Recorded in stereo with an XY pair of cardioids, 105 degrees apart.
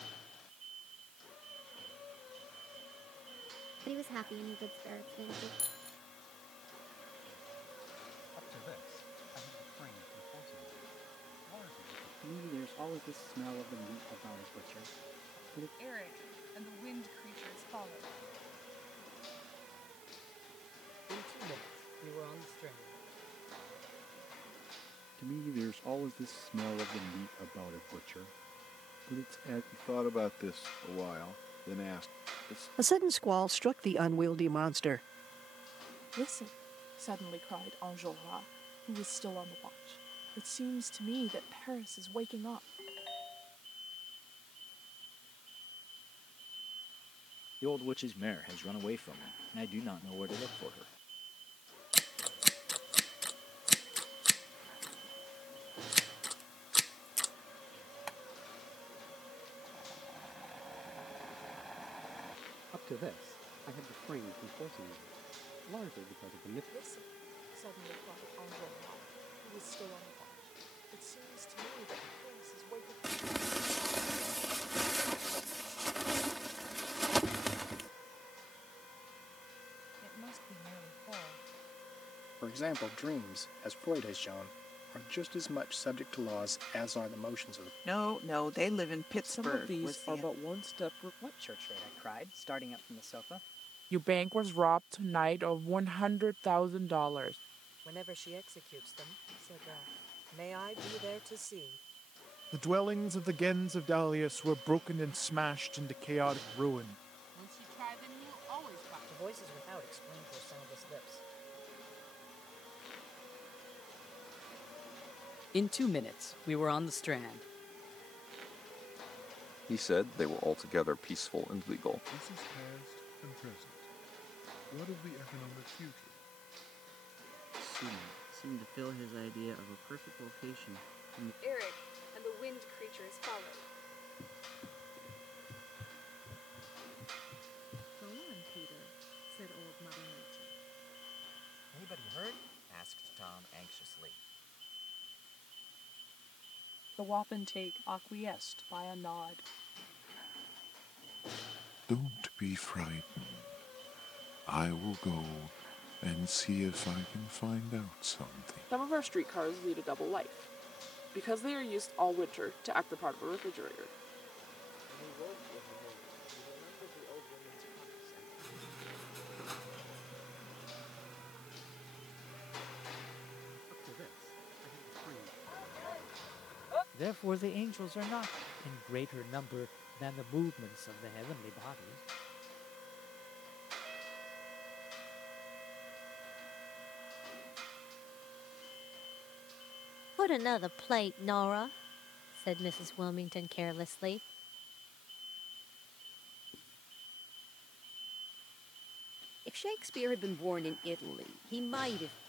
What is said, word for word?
But he was happy and in good spirits, didn't he? Up to this, I had refrained from forcing him. Maybe there's always the smell of the meat about a butcher. But it... Eric and the wind creatures followed. In two minutes, we were on the string. To me, there's always this smell of the meat about a butcher. But it's at... He thought about this a while, then asked... It's... A sudden squall struck the unwieldy monster. Listen, suddenly cried Enjolras, who was still on the watch. It seems to me that Paris is waking up. The old witch's mare has run away from me, and I do not know where to look for her. Up to this, I had refrained from forcing you, largely because of the myth. Listen, suddenly cried Enjolras, who was still on the watch. It seems to me that Paris is waking up. It must be nearly fall. For example, dreams, as Freud has shown, are just as much subject to laws as are the motions of the... No, no, they live in Pittsburgh. Some of these are the... but one step... What church rate? I cried, starting up from the sofa. Your bank was robbed tonight of one hundred thousand dollars. Whenever she executes them, said Ralph, may I be there to see. The dwellings of the Gens of Dalius were broken and smashed into chaotic ruin. Once you try them, you always try. The voices without explain their soundless lips. In two minutes, we were on the Strand. He said they were altogether peaceful and legal. This is past and present. What of the economic future? City seemed to fill his idea of a perfect location. Eric and the wind creatures followed. Go on, Peter, said old Mother Nature. Anybody hurt? Asked Tom anxiously. The wapentake acquiesced by a nod. Don't be frightened. I will go and see if I can find out something. Some of our streetcars lead a double life, because they are used all winter to act the part of a refrigerator. Therefore the angels are not in greater number than the movements of the heavenly bodies. Put another plate, Nora, said Missus Wilmington carelessly. If Shakespeare had been born in Italy, he might have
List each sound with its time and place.
3.9 s a woman speaking: 55° right; by 5.5 s 75° right
5.6 s a bicycle bell: 15° left
8.4 s a man speaking: 60° left
12.2 s a man speaking: 40° right
15.8 s a woman speaking: 10° right
21.1 s a man speaking: 60° right
25.2 s a man speaking: 45° right
29.7 s a man speaking: 25° left
32.8 s a man speaking: 50° right
36.2 s a woman speaking: 35° right
42.8 s a ringtone: 20° left
47.6 s a man speaking: 30° left
51.9 s scissors: 5° left
58.1 s boiling: 10° right
62.7 s a man speaking: 45° right
66.7 s a woman speaking: 40° right
73.0 s crumpling: 15° right
80.0 s a woman speaking: 10° left
82.4 s a man speaking: 25° left
87.8 s a woman speaking: 10° left
89.2 s a woman speaking: 10° left
91.2 s a man speaking: 10° left
93.9 s a woman speaking: 45° right
97.8 s a woman speaking: 40° right
102.5 s a man speaking: 20° right
107.3 s a woman speaking: 65° right
109.1 s a man speaking: 30° right
115.5 s a man speaking: 30° left
119.7 s a man speaking: 25° left
122.1 s a man speaking: 55° left
127.6 s a man speaking: 55° right
131.4 s a woman speaking: 55° left
134.2 s a cupboard door: 20° left
138.0 s a woman speaking: 20° left
141.7 s a man speaking: 30° left
147.0 s a woman speaking: 30° left
151.9 s a man speaking: 35° left
158.7 s a woman speaking: 5° left
164.9 s a man speaking: 55° left
168.4 s a squeak: 15° right
173.7 s a man speaking: 50° right
175.5 s a shout: 40° left
176.9 s a man speaking: 60° left
183.8 s a trumpet: 30° right
190.2 s a woman speaking: 65° left
196.5 s writing: 70° left
199.5 s a woman speaking: 5° right